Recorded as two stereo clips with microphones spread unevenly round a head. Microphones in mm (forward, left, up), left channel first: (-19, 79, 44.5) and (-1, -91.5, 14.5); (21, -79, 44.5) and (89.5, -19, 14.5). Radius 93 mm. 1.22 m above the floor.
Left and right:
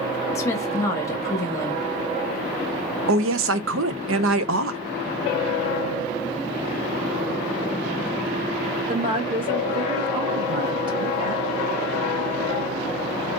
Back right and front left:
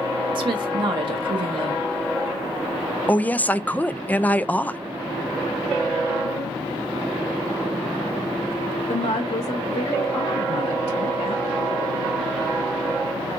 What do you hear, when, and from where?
0.3 s a woman speaking: 20° left, 2.0 m
3.1 s a woman speaking: 70° right, 0.5 m
8.9 s a woman speaking: 145° right, 1.5 m